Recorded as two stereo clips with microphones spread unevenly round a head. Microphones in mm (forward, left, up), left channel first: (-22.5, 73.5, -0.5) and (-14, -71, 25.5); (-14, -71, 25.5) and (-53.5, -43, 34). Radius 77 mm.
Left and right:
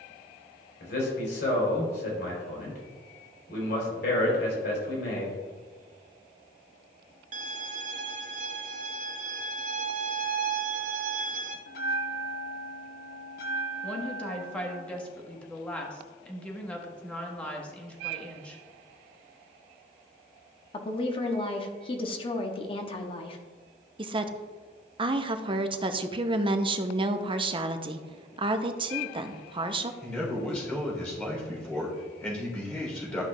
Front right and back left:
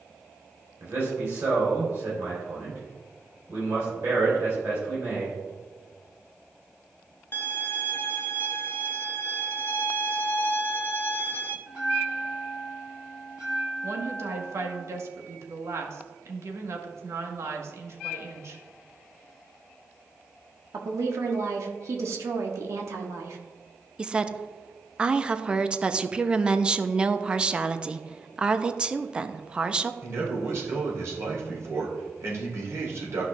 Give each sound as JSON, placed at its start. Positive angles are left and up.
{"t": 0.8, "sound": "a man speaking", "azimuth_deg": 85, "distance_m": 3.5}
{"t": 7.3, "sound": "a violin", "azimuth_deg": -80, "distance_m": 0.7}
{"t": 11.7, "sound": "a bell", "azimuth_deg": 80, "distance_m": 1.0}
{"t": 13.8, "sound": "a woman speaking", "azimuth_deg": 175, "distance_m": 1.4}
{"t": 20.7, "sound": "a woman speaking", "azimuth_deg": 130, "distance_m": 1.0}
{"t": 24.0, "sound": "a woman speaking", "azimuth_deg": -140, "distance_m": 0.6}
{"t": 30.0, "sound": "a man speaking", "azimuth_deg": 175, "distance_m": 3.5}